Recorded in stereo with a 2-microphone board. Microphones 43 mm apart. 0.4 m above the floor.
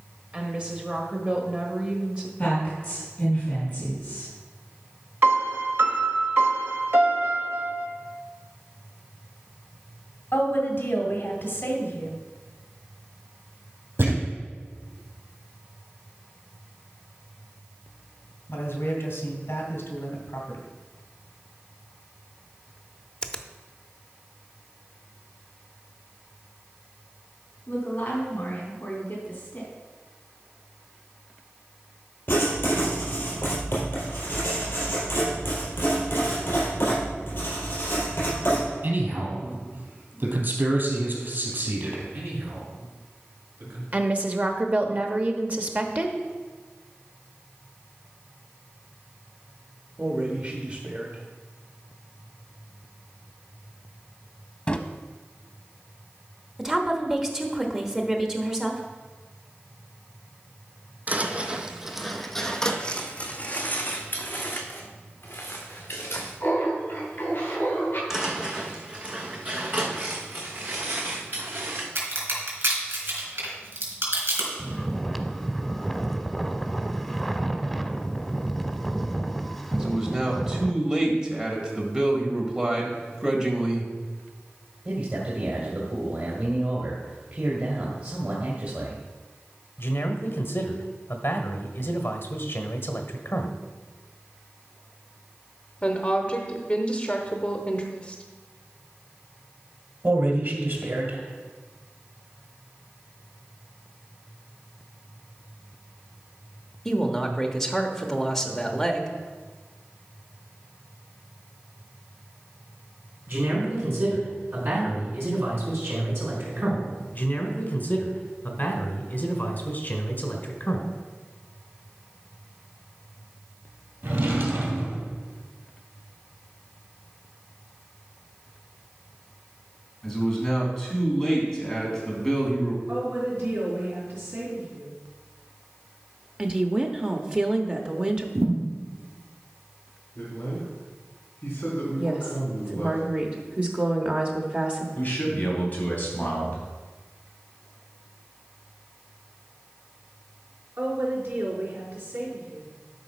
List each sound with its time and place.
0.3 s a woman speaking: 25° right (ahead or behind), 1.7 m
2.4 s a woman speaking: 25° left (ahead or behind), 4.5 m
5.2 s a piano: 55° right (ahead or behind), 1.2 m
10.3 s a woman speaking: 55° left (ahead or behind), 2 m
14.0 s a thud: 65° right (ahead or behind), 3 m
18.5 s a man speaking: 60° left (ahead or behind), 2.5 m
23.2 s a finger snap: 20° left (ahead or behind), 0.6 m
27.7 s a woman speaking: 40° left (ahead or behind), 3.5 m
32.3 s writing: 50° left (ahead or behind), 4 m
38.8 s a man speaking: 50° right (ahead or behind), 3 m
42.1 s a man speaking: 65° right (ahead or behind), 4 m
43.9 s a woman speaking: 35° right (ahead or behind), 1.0 m
50.0 s a man speaking: 30° right (ahead or behind), 1.1 m
54.7 s a drawer: 25° left (ahead or behind), 0.5 m
56.6 s a woman speaking: 10° right (ahead or behind), 1.2 m
61.1 s footsteps: 40° right (ahead or behind), 0.9 m; by 66.3 s 55° left (ahead or behind), 2.5 m
66.4 s laughter: 45° left (ahead or behind), 4 m
68.1 s footsteps: 10° right (ahead or behind), 1.4 m; by 71.8 s 50° right (ahead or behind), 3.5 m
72.0 s a crack: 65° right (ahead or behind), 3.5 m
74.6 s snoring: centre (ahead or behind), 0.5 m
79.7 s a man speaking: 20° right (ahead or behind), 1.8 m
84.8 s a man speaking: 40° right (ahead or behind), 1.9 m
89.8 s a man speaking: 55° left (ahead or behind), 1.3 m
95.8 s a woman speaking: 30° left (ahead or behind), 0.9 m
100.0 s a man speaking: 55° right (ahead or behind), 1.9 m
106.8 s a man speaking: 10° left (ahead or behind), 1.1 m
113.3 s a man speaking: 65° right (ahead or behind), 4.5 m
117.1 s a man speaking: 45° left (ahead or behind), 1.6 m
124.0 s a drawer: 60° right (ahead or behind), 2.5 m
130.0 s a man speaking: 5° left (ahead or behind), 3.5 m
132.9 s a woman speaking: 65° right (ahead or behind), 4 m
136.4 s a woman speaking: 20° right (ahead or behind), 0.8 m
138.3 s a thud: 90° right, 2.5 m
140.2 s a man speaking: 40° left (ahead or behind), 4.5 m
142.0 s a woman speaking: 30° right (ahead or behind), 1.0 m
144.9 s a man speaking: 40° left (ahead or behind), 3.5 m
150.8 s a woman speaking: 80° right, 4.5 m